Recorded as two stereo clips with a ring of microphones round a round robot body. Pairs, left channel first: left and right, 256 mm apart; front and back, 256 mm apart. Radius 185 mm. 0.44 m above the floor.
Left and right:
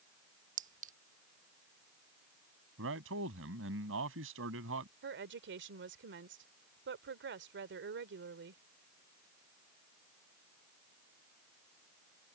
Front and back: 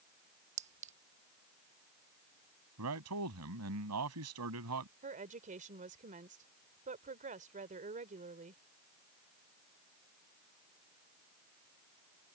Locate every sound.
0.6 s a clink: 130° right
2.8 s a man speaking: 140° right
5.0 s a woman speaking: 125° right